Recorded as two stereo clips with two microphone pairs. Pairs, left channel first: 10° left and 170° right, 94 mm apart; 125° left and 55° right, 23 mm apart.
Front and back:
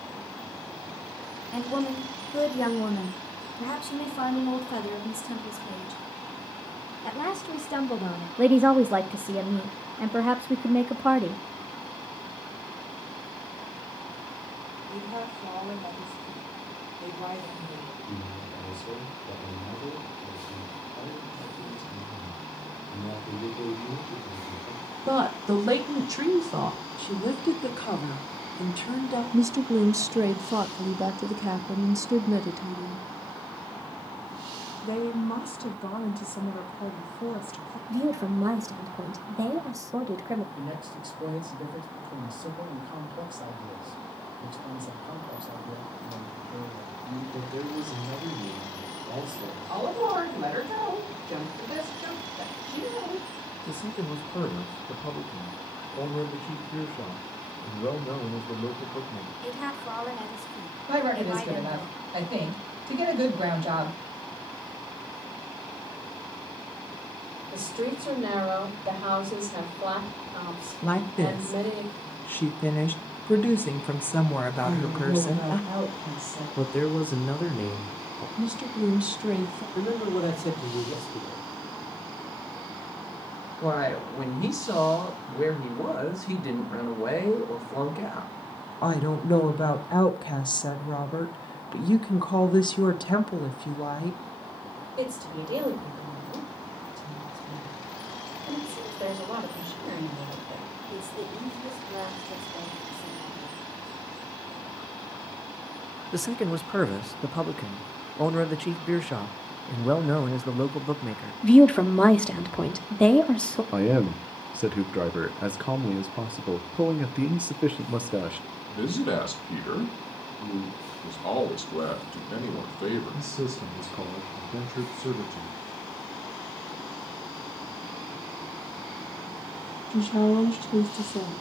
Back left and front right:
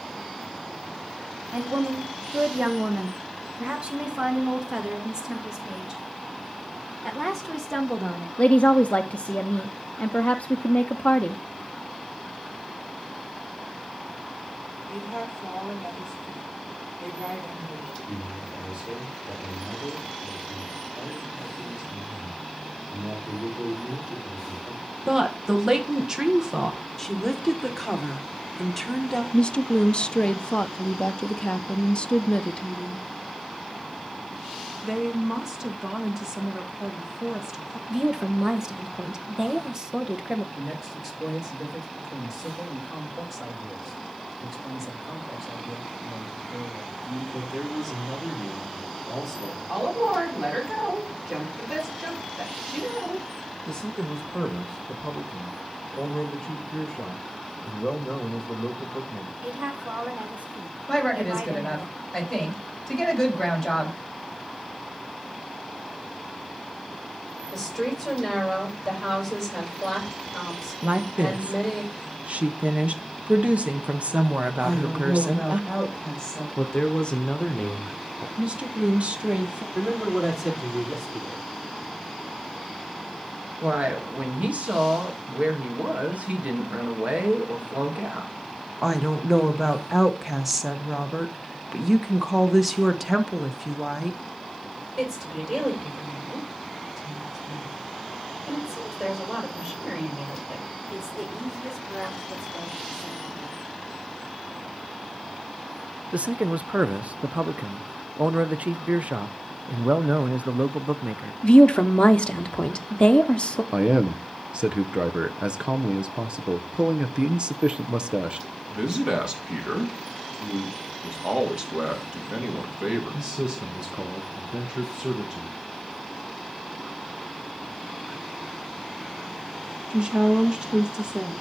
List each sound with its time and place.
1.5 s a woman speaking: 75° right, 1.1 m; by 6.0 s 10° left, 2.5 m
7.0 s a woman speaking: 30° left, 1.0 m
8.4 s a woman speaking: 120° left, 0.5 m
14.9 s a woman speaking: 165° right, 5 m
18.1 s a man speaking: straight ahead, 4.5 m
25.1 s a woman speaking: 120° right, 1.6 m
27.0 s a woman speaking: 40° left, 1.5 m
29.3 s a woman speaking: 145° left, 0.6 m
34.8 s a woman speaking: 10° left, 1.3 m
37.9 s a woman speaking: 120° right, 1.2 m
40.5 s a man speaking: 140° right, 3.5 m
47.3 s a man speaking: 140° right, 4 m
49.7 s a woman speaking: 135° right, 5 m
53.7 s a man speaking: 50° left, 1.6 m
59.4 s a woman speaking: 80° right, 1.4 m
60.9 s a woman speaking: 155° right, 4.5 m
67.5 s a woman speaking: 145° right, 7.5 m
70.8 s a woman speaking: 60° right, 1.2 m
74.6 s a woman speaking: 160° right, 3.5 m
76.6 s a man speaking: 80° left, 0.9 m
78.4 s a woman speaking: 95° right, 1.4 m
79.8 s a man speaking: 15° left, 3.5 m
83.6 s a woman speaking: 45° right, 2 m
88.8 s a woman speaking: 30° left, 0.9 m
95.0 s a woman speaking: 130° right, 6 m
100.9 s a woman speaking: 135° right, 5 m
106.1 s a man speaking: 80° right, 0.6 m
111.4 s a woman speaking: 85° left, 0.7 m
113.7 s a man speaking: 100° right, 0.8 m
118.7 s a man speaking: straight ahead, 2 m
123.1 s a man speaking: 120° right, 1.3 m
129.9 s a woman speaking: straight ahead, 1.6 m